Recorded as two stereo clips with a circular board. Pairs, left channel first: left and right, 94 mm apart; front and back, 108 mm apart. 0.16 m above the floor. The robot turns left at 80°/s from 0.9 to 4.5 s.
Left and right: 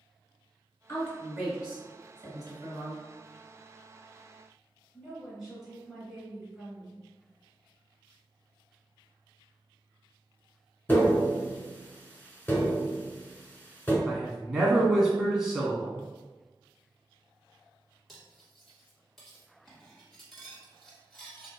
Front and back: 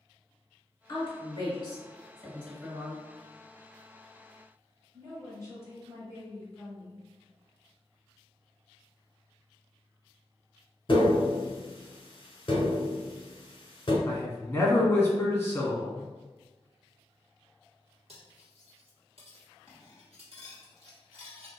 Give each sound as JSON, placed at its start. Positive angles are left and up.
{"t": 0.9, "sound": "a woman speaking", "azimuth_deg": 40, "distance_m": 1.9}
{"t": 4.9, "sound": "a woman speaking", "azimuth_deg": -170, "distance_m": 1.7}
{"t": 10.9, "sound": "tapping", "azimuth_deg": 25, "distance_m": 0.8}
{"t": 14.1, "sound": "a man speaking", "azimuth_deg": -15, "distance_m": 1.2}
{"t": 18.1, "sound": "cutlery clinking", "azimuth_deg": 175, "distance_m": 1.8}